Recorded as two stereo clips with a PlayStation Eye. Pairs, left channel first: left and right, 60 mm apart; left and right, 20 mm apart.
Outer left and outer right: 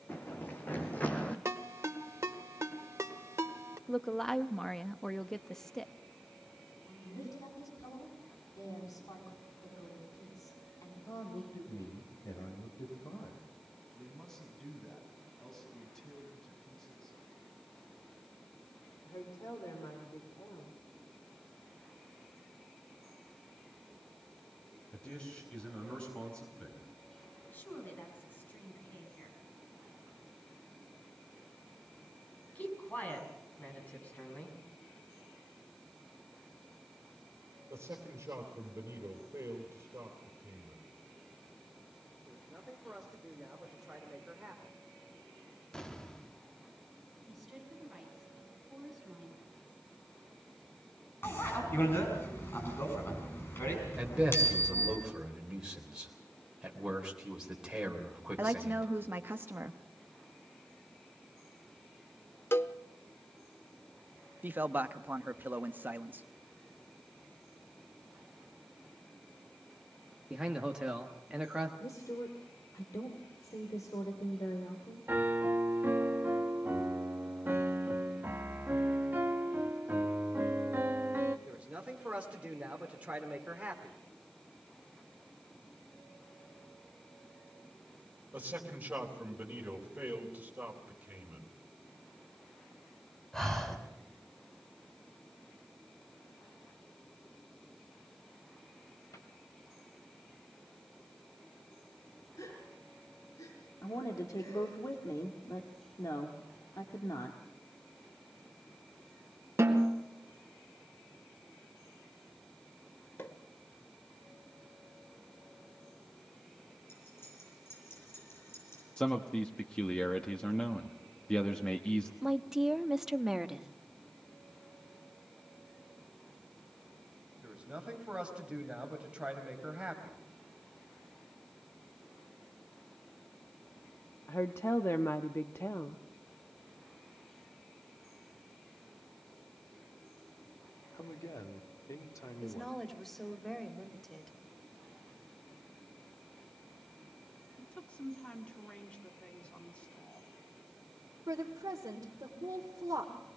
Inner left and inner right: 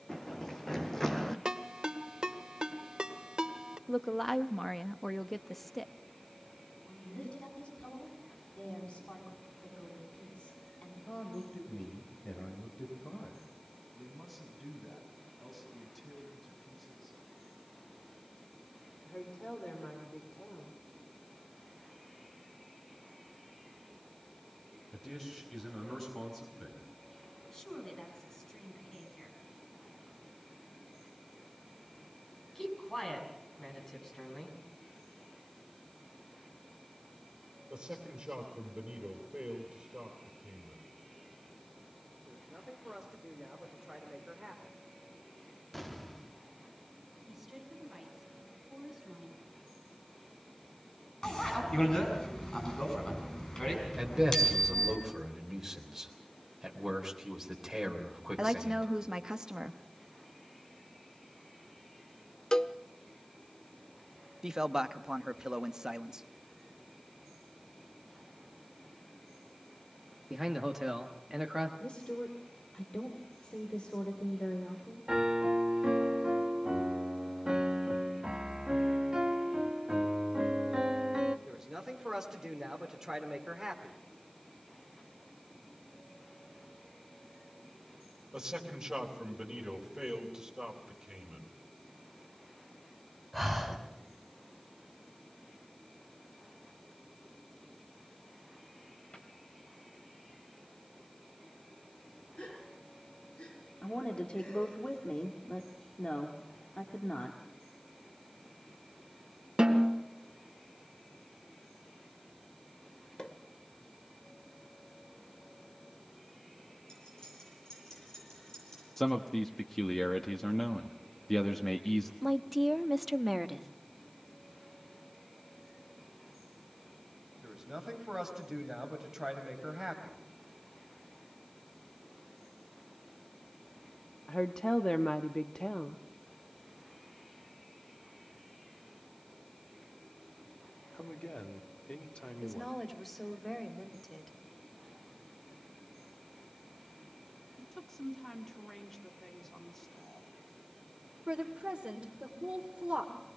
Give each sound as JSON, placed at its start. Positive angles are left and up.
{"t": 0.1, "sound": "running footsteps", "side_deg": 35, "distance_m": 2.5}
{"t": 1.4, "sound": "a ringtone", "side_deg": -50, "distance_m": 1.7}
{"t": 3.9, "sound": "a woman speaking", "side_deg": 10, "distance_m": 0.7}
{"t": 6.9, "sound": "a woman speaking", "side_deg": 80, "distance_m": 7.0}
{"t": 11.1, "sound": "a man speaking", "side_deg": 55, "distance_m": 3.5}
{"t": 13.9, "sound": "a man speaking", "side_deg": 5, "distance_m": 5.0}
{"t": 19.1, "sound": "a woman speaking", "side_deg": 70, "distance_m": 3.0}
{"t": 24.9, "sound": "a man speaking", "side_deg": 15, "distance_m": 4.0}
{"t": 27.5, "sound": "a woman speaking", "side_deg": 30, "distance_m": 5.5}
{"t": 32.5, "sound": "a man speaking", "side_deg": 25, "distance_m": 5.5}
{"t": 37.7, "sound": "a man speaking", "side_deg": -45, "distance_m": 3.0}
{"t": 42.3, "sound": "a man speaking", "side_deg": -10, "distance_m": 2.5}
{"t": 45.7, "sound": "an explosion", "side_deg": 10, "distance_m": 1.3}
{"t": 47.3, "sound": "a woman speaking", "side_deg": 0, "distance_m": 6.0}
{"t": 51.2, "sound": "a bicycle bell", "side_deg": 35, "distance_m": 5.0}
{"t": 54.0, "sound": "a man speaking", "side_deg": -15, "distance_m": 3.5}
{"t": 58.4, "sound": "a woman speaking", "side_deg": -35, "distance_m": 1.0}
{"t": 62.5, "sound": "a cowbell", "side_deg": 40, "distance_m": 0.6}
{"t": 64.4, "sound": "a man speaking", "side_deg": -30, "distance_m": 0.8}
{"t": 70.3, "sound": "a man speaking", "side_deg": -15, "distance_m": 1.5}
{"t": 71.8, "sound": "a woman speaking", "side_deg": 65, "distance_m": 2.0}
{"t": 75.1, "sound": "a piano", "side_deg": -35, "distance_m": 1.1}
{"t": 81.5, "sound": "a man speaking", "side_deg": -20, "distance_m": 2.5}
{"t": 88.3, "sound": "a man speaking", "side_deg": -25, "distance_m": 3.5}
{"t": 93.3, "sound": "breathing", "side_deg": 5, "distance_m": 3.0}
{"t": 99.1, "sound": "a cupboard door", "side_deg": 80, "distance_m": 3.5}
{"t": 102.4, "sound": "a gasp", "side_deg": 80, "distance_m": 7.5}
{"t": 103.8, "sound": "a woman speaking", "side_deg": 65, "distance_m": 1.7}
{"t": 109.6, "sound": "a snare drum", "side_deg": -45, "distance_m": 2.5}
{"t": 113.2, "sound": "a pop", "side_deg": 40, "distance_m": 1.7}
{"t": 116.9, "sound": "cutlery clinking", "side_deg": 40, "distance_m": 9.5}
{"t": 119.0, "sound": "a man speaking", "side_deg": 20, "distance_m": 1.0}
{"t": 122.2, "sound": "a woman speaking", "side_deg": -5, "distance_m": 0.9}
{"t": 127.4, "sound": "a man speaking", "side_deg": -20, "distance_m": 3.5}
{"t": 134.3, "sound": "a woman speaking", "side_deg": 40, "distance_m": 0.7}
{"t": 140.9, "sound": "a man speaking", "side_deg": 65, "distance_m": 1.6}
{"t": 142.4, "sound": "a woman speaking", "side_deg": 5, "distance_m": 2.0}
{"t": 147.6, "sound": "a woman speaking", "side_deg": 20, "distance_m": 1.8}
{"t": 151.3, "sound": "a woman speaking", "side_deg": -75, "distance_m": 2.0}